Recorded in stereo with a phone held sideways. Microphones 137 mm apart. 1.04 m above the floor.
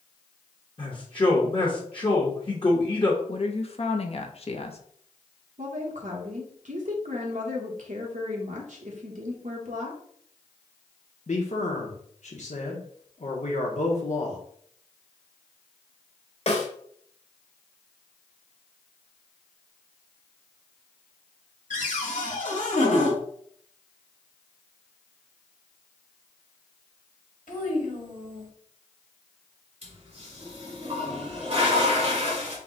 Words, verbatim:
Master Joe, Master Joe, he go eat up. What are you frowning at? She asked. Well then, Cloudy, do you think grandmother would care very much if you didn't wear black? Be firm, she said, or we are both law.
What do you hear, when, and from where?
0.8 s a man speaking: 40° left (ahead or behind), 1.1 m
3.3 s a woman speaking: 50° left (ahead or behind), 0.7 m
5.6 s a woman speaking: 70° right (ahead or behind), 1.1 m
11.3 s a man speaking: 60° left (ahead or behind), 0.9 m
16.5 s a snare drum: 55° left (ahead or behind), 1.4 m
21.7 s a cupboard door: 70° left (ahead or behind), 1.2 m
27.5 s a child speaking: 85° left, 1.8 m
29.8 s a toilet flushing: 50° right (ahead or behind), 2 m